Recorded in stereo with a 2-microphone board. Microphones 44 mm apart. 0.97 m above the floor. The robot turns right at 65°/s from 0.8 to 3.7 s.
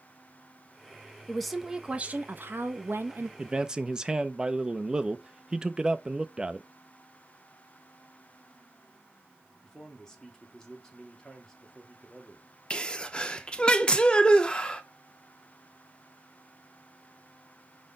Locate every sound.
1.3 s a woman speaking: 170° left, 1.1 m; by 3.3 s 60° right, 1.1 m
3.4 s a man speaking: 25° right (ahead or behind), 0.8 m; by 6.7 s 15° right (ahead or behind), 0.8 m
9.6 s a man speaking: 15° left (ahead or behind), 2.5 m
12.7 s a sneeze: 20° left (ahead or behind), 0.9 m